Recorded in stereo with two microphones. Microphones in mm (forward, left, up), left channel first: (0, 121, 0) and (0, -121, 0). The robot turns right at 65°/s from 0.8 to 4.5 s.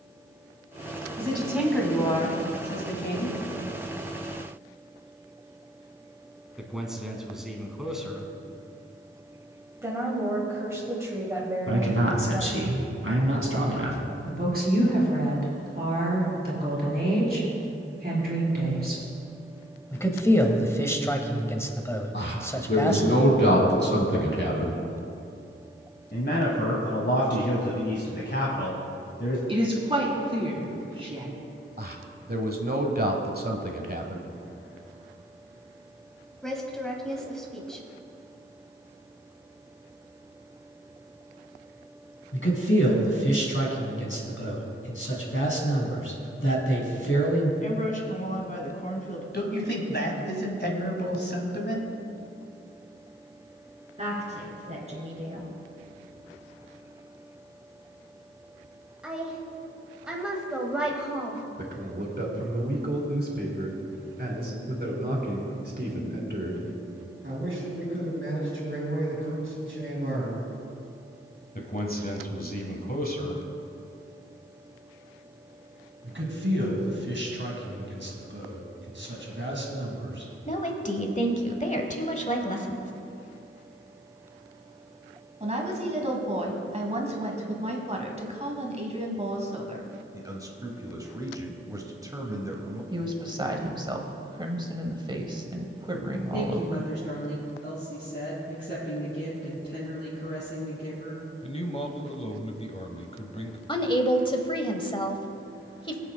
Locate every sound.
1.2 s a woman speaking: 35° right, 2 m; by 3.4 s 110° left, 2 m
6.6 s a man speaking: centre (ahead or behind), 1.9 m
9.8 s a woman speaking: 10° right (ahead or behind), 1.6 m
11.7 s a man speaking: 60° right (ahead or behind), 2.5 m
14.2 s a woman speaking: 40° right (ahead or behind), 4.5 m
19.9 s a man speaking: 10° left (ahead or behind), 1.1 m
22.1 s a man speaking: 50° left (ahead or behind), 2.5 m
26.1 s a man speaking: 45° left (ahead or behind), 1.7 m
29.5 s a woman speaking: 20° right (ahead or behind), 3 m
31.8 s a man speaking: 40° right (ahead or behind), 1.3 m
36.4 s a woman speaking: centre (ahead or behind), 1.7 m
42.3 s a man speaking: 60° left (ahead or behind), 2.5 m
47.6 s a woman speaking: 30° left (ahead or behind), 2.0 m
49.3 s a man speaking: 45° left (ahead or behind), 1.8 m
54.0 s a woman speaking: 30° right (ahead or behind), 3 m
59.0 s a woman speaking: 5° right (ahead or behind), 1.0 m
61.6 s a man speaking: 40° right (ahead or behind), 2.5 m
67.2 s a man speaking: 50° right (ahead or behind), 4.5 m
71.5 s a man speaking: 40° left (ahead or behind), 1.5 m
76.0 s a man speaking: 55° right (ahead or behind), 2.5 m
80.5 s a woman speaking: 30° left (ahead or behind), 1.0 m
85.4 s a woman speaking: 30° right (ahead or behind), 1.7 m
90.1 s a man speaking: 15° right (ahead or behind), 1.5 m
92.9 s a woman speaking: 20° right (ahead or behind), 1.2 m
96.3 s a woman speaking: 45° left (ahead or behind), 2.5 m
101.4 s a man speaking: 25° left (ahead or behind), 1.0 m
103.7 s a woman speaking: 20° left (ahead or behind), 0.9 m